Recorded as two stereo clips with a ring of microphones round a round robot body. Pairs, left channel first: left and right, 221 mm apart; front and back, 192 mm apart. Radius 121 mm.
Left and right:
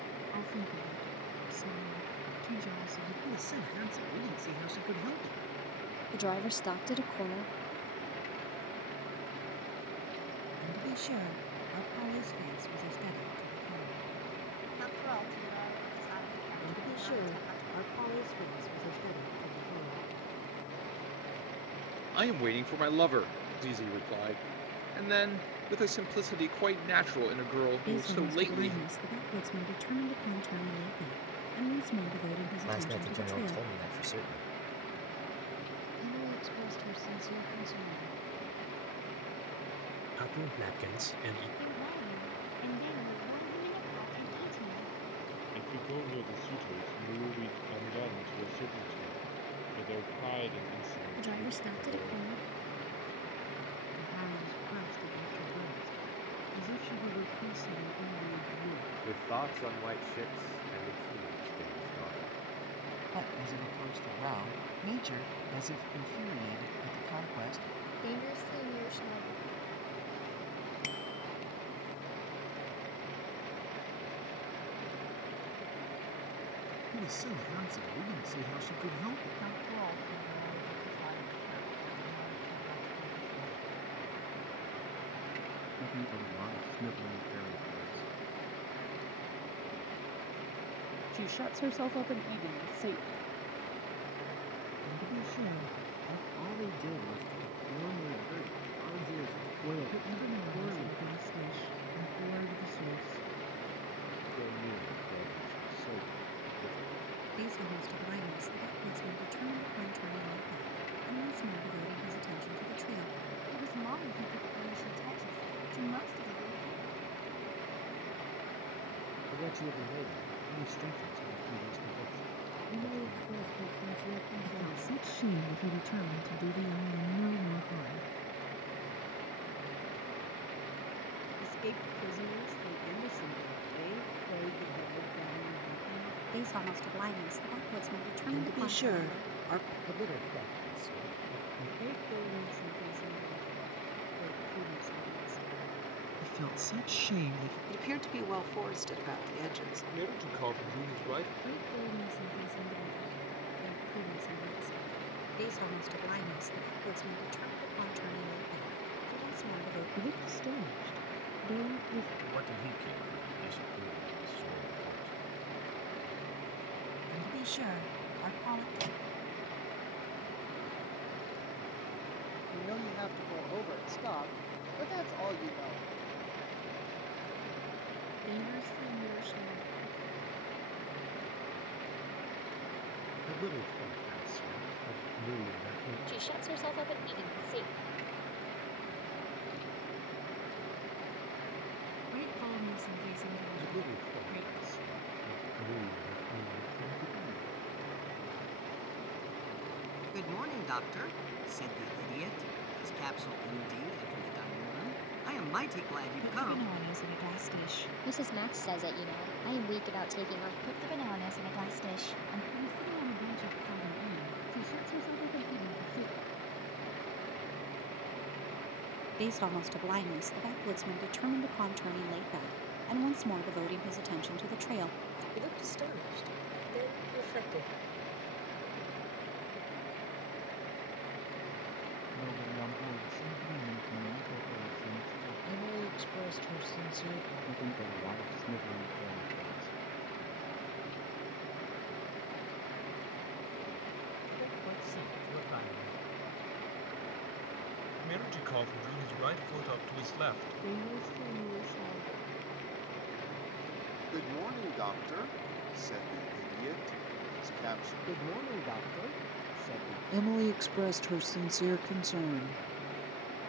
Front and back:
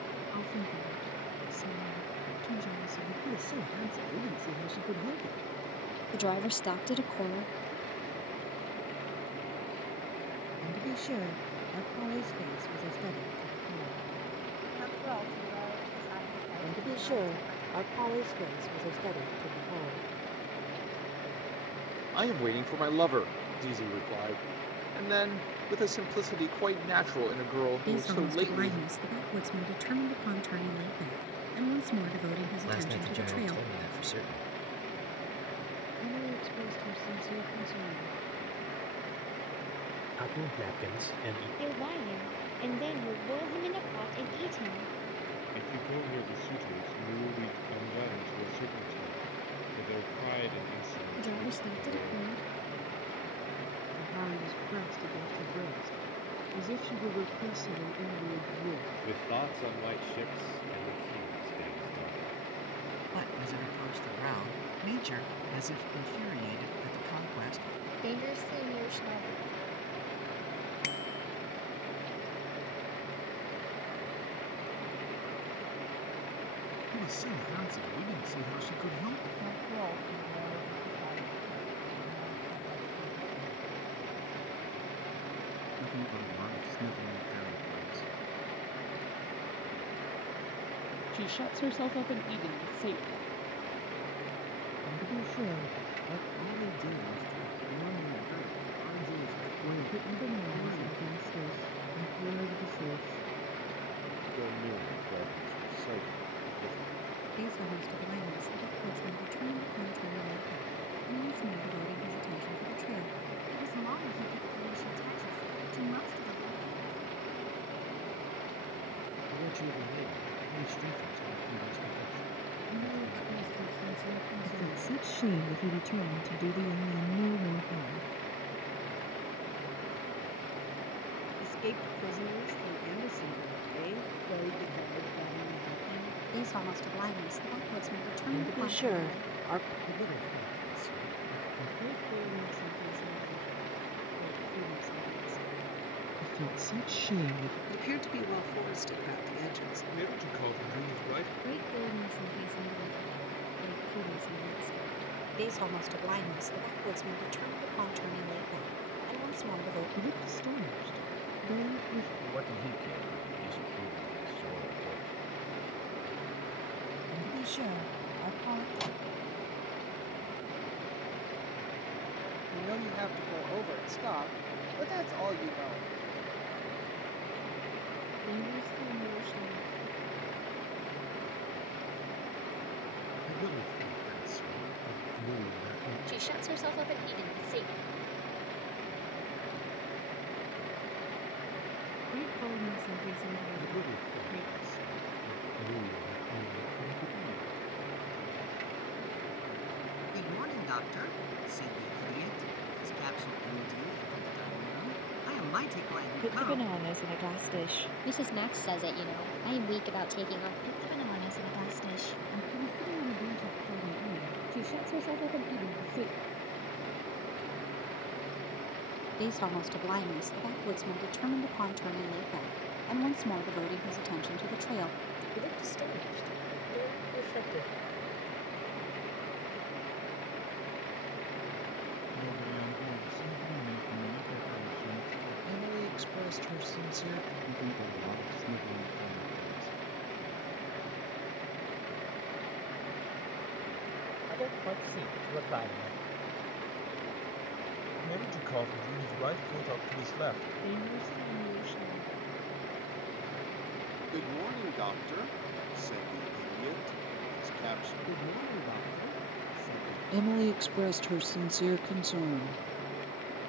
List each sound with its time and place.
0.3 s a woman speaking: 40° right
3.2 s a man speaking: 110° right
6.1 s a woman speaking: 35° left
10.6 s a woman speaking: 90° right
14.8 s a woman speaking: 100° right
16.6 s a woman speaking: 115° left
22.1 s a man speaking: 115° right
27.9 s a woman speaking: 150° left
32.7 s a man speaking: 165° right
36.0 s a woman speaking: 110° right
40.2 s a man speaking: 100° right
41.6 s a woman speaking: 90° left
45.5 s a man speaking: 30° left
51.2 s a woman speaking: 55° right
54.0 s a woman speaking: 110° left
59.0 s a man speaking: 15° left
63.1 s a man speaking: 160° right
68.0 s a woman speaking: 140° left
70.8 s a bicycle bell: 35° left
76.9 s a man speaking: 15° right
79.4 s a woman speaking: 115° right
85.8 s a man speaking: 175° right
91.1 s a woman speaking: 25° right
94.8 s a woman speaking: 90° right
96.4 s a man speaking: 5° right
99.9 s a woman speaking: 100° right
104.3 s a man speaking: 140° left
107.4 s a woman speaking: 55° right
113.5 s a woman speaking: 165° right
119.3 s a man speaking: 165° right
122.7 s a woman speaking: 175° right
124.5 s a woman speaking: 55° left
131.4 s a woman speaking: 40° left
136.3 s a woman speaking: 30° right
138.3 s a woman speaking: 95° right
139.9 s a man speaking: 20° right
141.8 s a woman speaking: 140° right
146.2 s a woman speaking: 110° right
147.7 s a woman speaking: 5° right
149.9 s a man speaking: 20° right
151.4 s a woman speaking: 45° left
155.4 s a woman speaking: 130° left
160.0 s a woman speaking: 150° right
162.2 s a man speaking: 95° right
167.1 s a woman speaking: 120° right
168.8 s a microwave: 85° right
172.5 s a woman speaking: 135° left
178.3 s a woman speaking: 125° right
183.3 s a man speaking: 5° left
186.1 s a woman speaking: 155° left
192.1 s a woman speaking: 95° right
193.6 s a man speaking: 40° right
200.1 s a man speaking: straight ahead
206.2 s a woman speaking: 100° left
208.1 s a woman speaking: 35° left
210.6 s a woman speaking: 5° right
212.5 s a woman speaking: 105° right
214.5 s a woman speaking: 120° left
219.2 s a woman speaking: 50° right
225.3 s a woman speaking: 50° right
232.2 s a man speaking: 15° left
235.5 s a woman speaking: 160° left
237.5 s a man speaking: 160° left
244.3 s a man speaking: 100° left
248.0 s a man speaking: 75° right
250.6 s a woman speaking: 10° left
254.1 s a man speaking: 150° right
258.1 s a man speaking: straight ahead
260.1 s a woman speaking: 150° right